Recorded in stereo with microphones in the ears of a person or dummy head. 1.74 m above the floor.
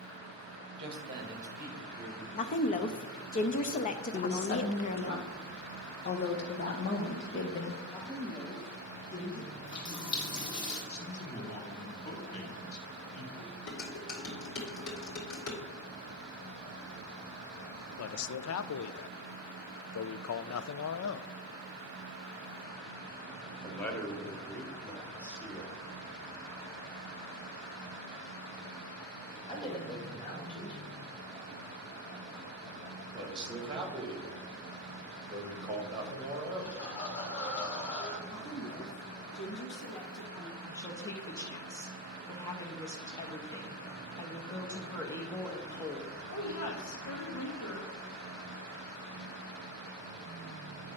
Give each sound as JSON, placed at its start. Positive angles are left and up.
{"t": 0.8, "sound": "a man speaking", "side_deg": -25, "distance_m": 1.7}
{"t": 2.3, "sound": "a woman speaking", "side_deg": 35, "distance_m": 0.7}
{"t": 4.1, "sound": "a woman speaking", "side_deg": 45, "distance_m": 0.8}
{"t": 7.9, "sound": "a woman speaking", "side_deg": 10, "distance_m": 1.7}
{"t": 9.5, "sound": "a running tap", "side_deg": 30, "distance_m": 3.0}
{"t": 10.9, "sound": "a man speaking", "side_deg": 40, "distance_m": 3.0}
{"t": 13.7, "sound": "dishes clattering", "side_deg": 65, "distance_m": 2.0}
{"t": 18.0, "sound": "a man speaking", "side_deg": 75, "distance_m": 0.5}
{"t": 23.6, "sound": "a man speaking", "side_deg": 10, "distance_m": 1.2}
{"t": 29.5, "sound": "a man speaking", "side_deg": 25, "distance_m": 3.5}
{"t": 33.1, "sound": "a man speaking", "side_deg": -20, "distance_m": 1.8}
{"t": 36.6, "sound": "laughter", "side_deg": 35, "distance_m": 2.5}
{"t": 38.2, "sound": "a woman speaking", "side_deg": 65, "distance_m": 1.9}
{"t": 40.6, "sound": "a woman speaking", "side_deg": 15, "distance_m": 0.7}
{"t": 46.3, "sound": "a woman speaking", "side_deg": 75, "distance_m": 1.7}